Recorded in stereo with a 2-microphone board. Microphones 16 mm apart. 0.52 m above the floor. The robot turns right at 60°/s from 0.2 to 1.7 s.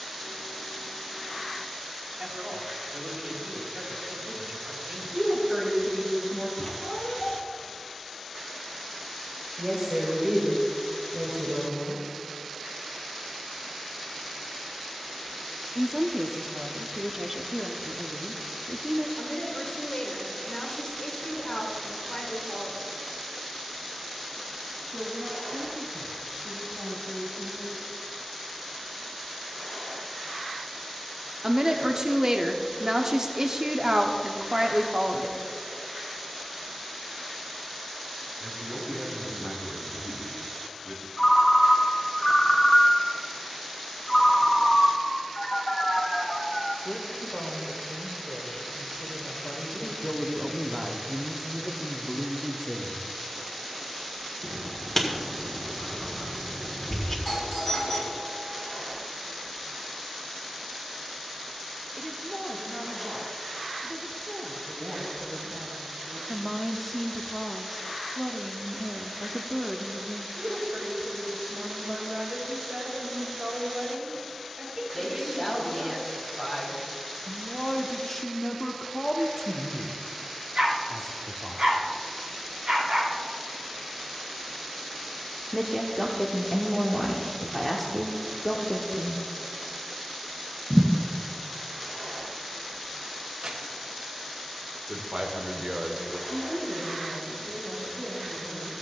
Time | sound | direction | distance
2.2 | a man speaking | 65° right (ahead or behind) | 2 m
5.1 | a woman speaking | 10° right (ahead or behind) | 3 m
6.6 | a squeak | 60° left (ahead or behind) | 2.0 m
9.6 | a woman speaking | 30° right (ahead or behind) | 2 m
15.8 | a woman speaking | 15° right (ahead or behind) | 0.7 m
19.2 | a woman speaking | 60° left (ahead or behind) | 1.3 m
24.9 | a woman speaking | 65° right (ahead or behind) | 3.5 m
31.4 | a woman speaking | 25° right (ahead or behind) | 0.7 m
38.4 | a man speaking | 10° right (ahead or behind) | 2.5 m
41.2 | a ringtone | 35° left (ahead or behind) | 1.1 m
46.9 | a woman speaking | 45° left (ahead or behind) | 1.4 m
49.7 | a man speaking | 10° right (ahead or behind) | 0.7 m
54.4 | writing | 20° left (ahead or behind) | 1.6 m
57.2 | a doorbell | 20° left (ahead or behind) | 4 m
62.0 | a woman speaking | 10° left (ahead or behind) | 0.9 m
64.7 | a woman speaking | 30° right (ahead or behind) | 4 m
66.3 | a woman speaking | 10° left (ahead or behind) | 0.7 m
70.4 | a woman speaking | 55° right (ahead or behind) | 3 m
74.9 | a woman speaking | 25° left (ahead or behind) | 3.5 m
77.3 | a man speaking | 20° left (ahead or behind) | 0.7 m
80.5 | a dog barking | 40° right (ahead or behind) | 3 m
85.5 | a woman speaking | 5° left (ahead or behind) | 0.9 m
90.7 | a thud | 60° right (ahead or behind) | 1.7 m
93.4 | keys jangling | 75° right (ahead or behind) | 1.2 m
94.9 | a man speaking | 55° right (ahead or behind) | 1.2 m
96.3 | a woman speaking | 5° right (ahead or behind) | 3 m